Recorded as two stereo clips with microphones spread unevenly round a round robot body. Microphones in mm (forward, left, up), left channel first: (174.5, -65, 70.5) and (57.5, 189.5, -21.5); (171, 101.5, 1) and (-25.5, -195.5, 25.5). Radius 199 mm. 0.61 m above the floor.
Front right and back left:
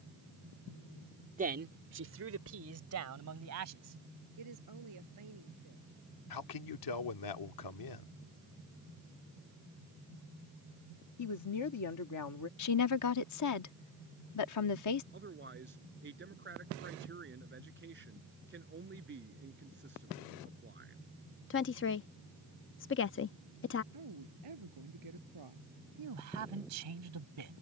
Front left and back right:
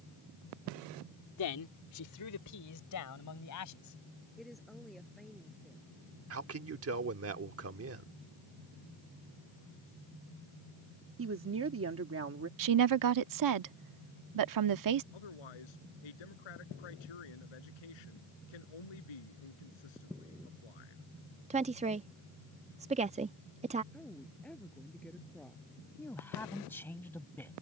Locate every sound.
1.4 s a man speaking: 80° left; by 4.0 s 105° left
4.4 s a woman speaking: 145° left
6.3 s a man speaking: 75° right
11.2 s a woman speaking: 85° right
12.6 s a woman speaking: 105° right
15.1 s a man speaking: 65° left
21.5 s a woman speaking: 75° right
23.9 s a woman speaking: 145° left
26.0 s a man speaking: 140° left